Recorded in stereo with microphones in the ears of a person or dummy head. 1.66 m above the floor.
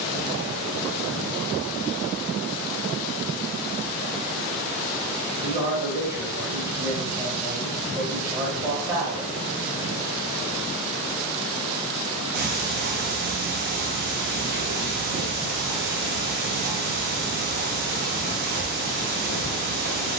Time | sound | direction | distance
5.4 | a man speaking | 35° right (ahead or behind) | 1.0 m
12.3 | ticking | 50° right (ahead or behind) | 0.5 m